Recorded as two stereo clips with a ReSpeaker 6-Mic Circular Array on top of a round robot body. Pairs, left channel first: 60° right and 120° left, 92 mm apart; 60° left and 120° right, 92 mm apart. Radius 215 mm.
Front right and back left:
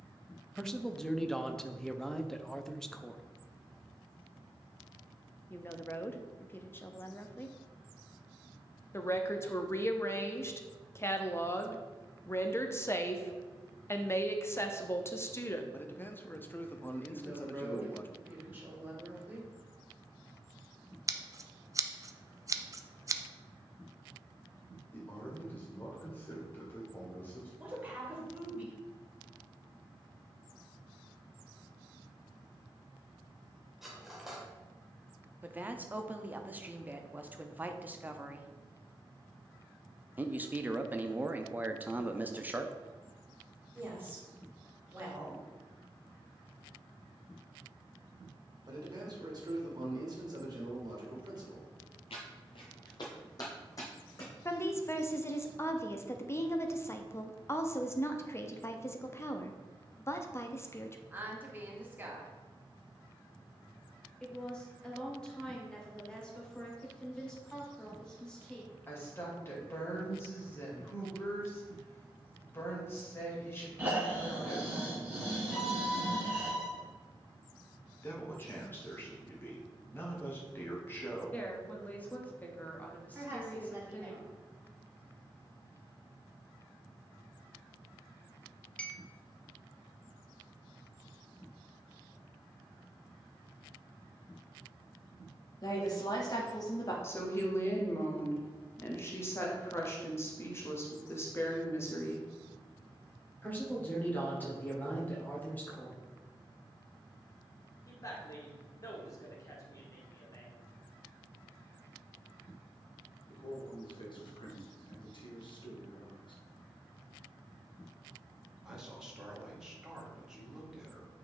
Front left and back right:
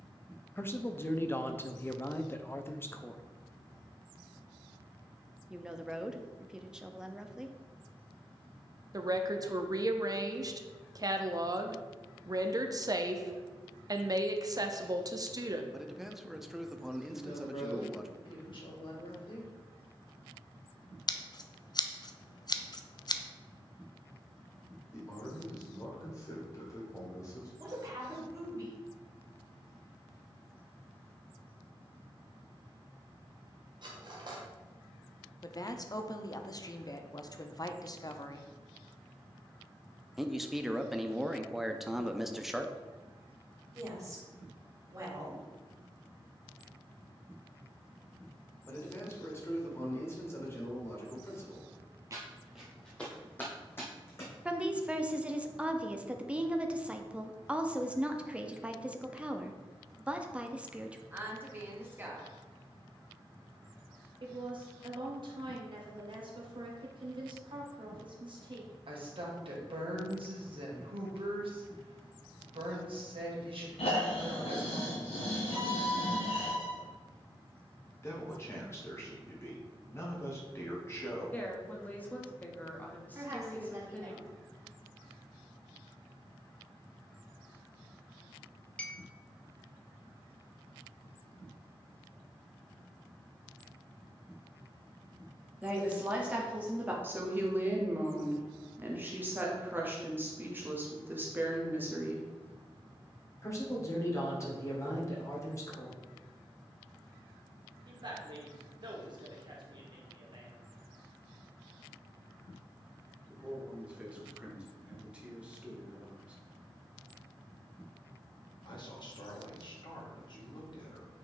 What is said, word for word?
Percival journeyed on till he arrived at Arthur's court. "You know the road?" repeated Chilblain roughly. The records were rearranged, cataloged, rendered safe, and made accessible to students. But it depends for its truth upon an instance of a Joe what? Repeated Chilblain roughly. The army is not considered to fit all this. What's a pack of booby? To advance openly up the streambed was to invite discovery. Can't you speed her up any more? Inquired Tom of Mister Sharp. Yes. Well. But it depends for its truth upon the instance of a general logical principle. From these verses it is obvious that the being of a disciple also is not created by physical power, but by the spiritual. I'm to be in the sky. It was a long time, nevertheless, before I could convince Parker of his mistake. I stopped at Burns's and Hoover's. Burns said he should come another time. Devil a chance there seemed to be. None of us dared show. There, one lays one's finger on a mysterious thing. Lay the sliced apples in the box. So he lay and moaned, and she sat crushed and speechless with despairing misery. Percival journeyed on till he arrived at Arthur's court. Keep back, lady. No one's going to catch me and make me a man. The poor woman's face was crimson, and the tears stood in her eyes. I saw starlight start as you looked at her.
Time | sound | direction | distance
0.6 | a man speaking | 20° left | 0.8 m
5.5 | a woman speaking | 50° right | 0.9 m
8.9 | a woman speaking | 105° right | 0.9 m
15.7 | a man speaking | 40° right | 0.8 m
17.1 | a woman speaking | 50° left | 2.5 m
21.1 | scissors | 80° left | 0.7 m
24.9 | a man speaking | 5° left | 1.9 m
27.6 | a woman speaking | 170° right | 2 m
33.8 | cutlery clinking | 155° right | 1.7 m
35.4 | a woman speaking | 60° left | 0.9 m
40.2 | a man speaking | 155° left | 0.8 m
43.8 | a woman speaking | 175° right | 2.5 m
48.7 | a man speaking | 110° left | 1.6 m
52.1 | footsteps | 65° right | 0.7 m
54.5 | a woman speaking | 55° right | 1.0 m
61.1 | a woman speaking | straight behind | 1.8 m
64.2 | a woman speaking | 140° right | 2 m
68.9 | a woman speaking | 120° right | 2.5 m
73.8 | snoring | 50° left | 1.9 m
75.5 | a violin | 40° left | 2.5 m
78.0 | a man speaking | straight ahead | 2 m
81.3 | a woman speaking | straight ahead | 1.5 m
83.2 | a woman speaking | 175° right | 2.5 m
88.8 | a clink | straight ahead | 0.8 m
95.6 | a woman speaking | 50° right | 1.4 m
97.0 | a woman speaking | 80° right | 1.5 m
103.4 | a man speaking | 10° left | 2 m
107.9 | a man speaking | 105° right | 2 m
113.3 | a man speaking | 45° right | 1.8 m
118.6 | a man speaking | 40° left | 2 m